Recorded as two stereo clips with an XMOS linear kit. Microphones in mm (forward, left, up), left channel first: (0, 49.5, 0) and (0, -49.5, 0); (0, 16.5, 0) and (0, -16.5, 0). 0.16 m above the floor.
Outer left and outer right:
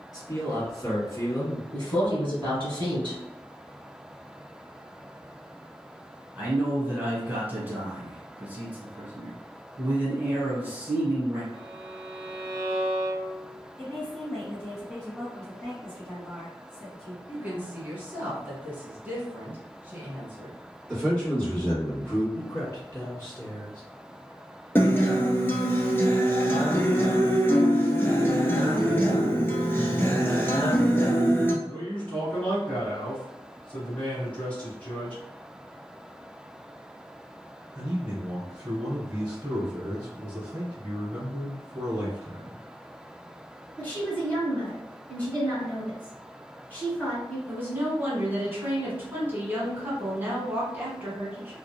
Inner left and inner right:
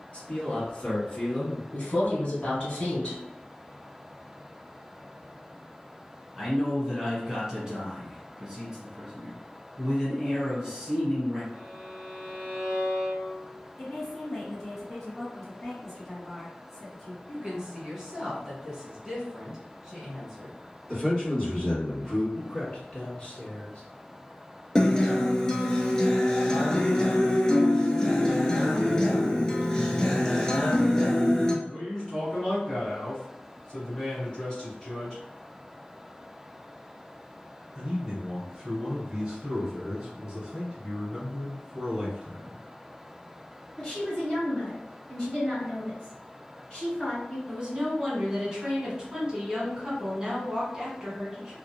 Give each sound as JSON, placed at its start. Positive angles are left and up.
{"t": 0.1, "sound": "a man speaking", "side_deg": 35, "distance_m": 1.9}
{"t": 1.7, "sound": "a woman speaking", "side_deg": 25, "distance_m": 1.9}
{"t": 6.4, "sound": "a man speaking", "side_deg": -15, "distance_m": 1.3}
{"t": 11.5, "sound": "a violin", "side_deg": -25, "distance_m": 1.2}
{"t": 13.8, "sound": "a woman speaking", "side_deg": 10, "distance_m": 1.1}
{"t": 17.3, "sound": "a woman speaking", "side_deg": -20, "distance_m": 1.2}
{"t": 20.9, "sound": "a man speaking", "side_deg": 15, "distance_m": 1.8}
{"t": 22.4, "sound": "a man speaking", "side_deg": 30, "distance_m": 1.9}
{"t": 24.8, "sound": "a guitar", "side_deg": 20, "distance_m": 0.6}
{"t": 31.6, "sound": "a man speaking", "side_deg": 15, "distance_m": 1.9}
{"t": 37.8, "sound": "a man speaking", "side_deg": -15, "distance_m": 1.6}
{"t": 43.8, "sound": "a woman speaking", "side_deg": 20, "distance_m": 1.9}
{"t": 47.5, "sound": "a woman speaking", "side_deg": -20, "distance_m": 1.1}